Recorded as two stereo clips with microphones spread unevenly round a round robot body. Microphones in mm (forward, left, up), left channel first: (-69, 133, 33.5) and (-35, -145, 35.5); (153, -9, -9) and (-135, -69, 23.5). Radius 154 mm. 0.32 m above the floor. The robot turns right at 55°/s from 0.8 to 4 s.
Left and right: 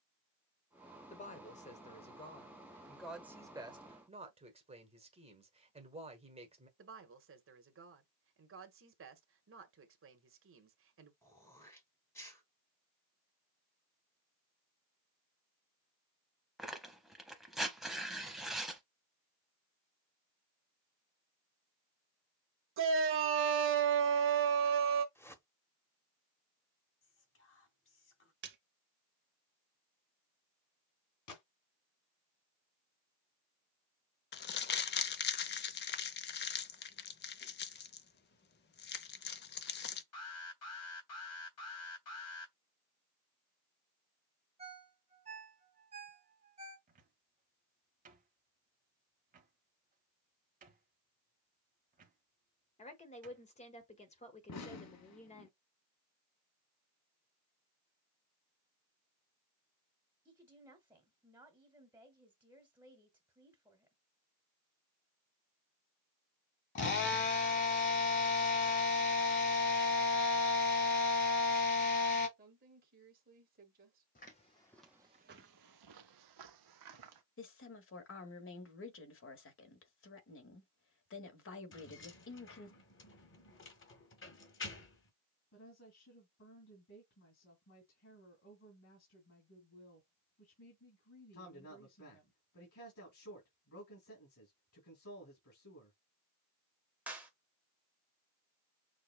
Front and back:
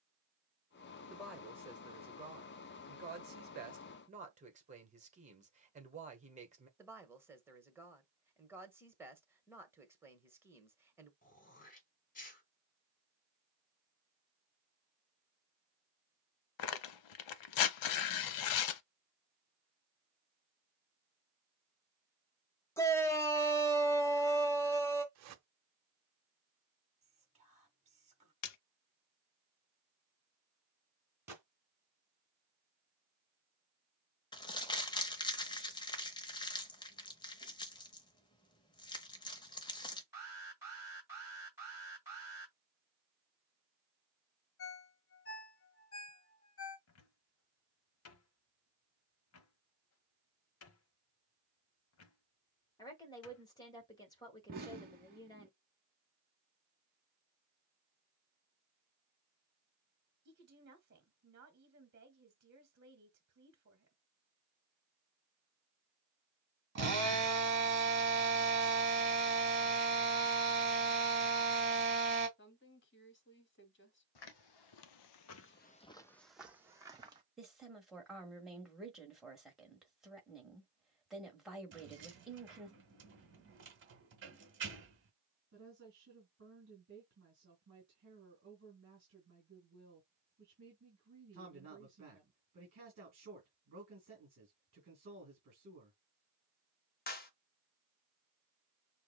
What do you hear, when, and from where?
1.1 s a woman speaking: 80° left, 1.4 m; by 6.7 s 120° right, 1.4 m
6.8 s a woman speaking: 85° right, 1.3 m
11.2 s throat clearing: 25° left, 1.6 m
16.6 s tearing paper: 5° left, 0.5 m
22.8 s a shout: 60° right, 1.3 m
25.1 s a whoosh: 175° left, 0.9 m
27.0 s whispering: 125° left, 2 m
28.4 s a splash: 25° right, 0.5 m
31.3 s a gunshot: 110° left, 2.5 m
34.3 s crumpling: 70° left, 0.6 m
40.1 s an alarm: 105° left, 3 m
44.6 s a ringtone: 15° right, 1.2 m
46.9 s a cupboard door: 20° right, 0.9 m
52.8 s a woman speaking: 60° left, 1.3 m
54.5 s an explosion: 130° left, 0.9 m
60.2 s a woman speaking: 160° right, 1.5 m
66.8 s a drill: 135° left, 2.5 m
72.4 s a woman speaking: 30° right, 1.6 m
74.2 s footsteps: 30° left, 0.9 m; by 77.2 s 95° right, 1.4 m
77.4 s a woman speaking: 95° left, 1.3 m
81.7 s keys jangling: 135° left, 1.5 m
85.5 s a woman speaking: 135° left, 2.5 m
91.3 s a man speaking: 130° left, 3 m
97.1 s a clap: straight ahead, 1.0 m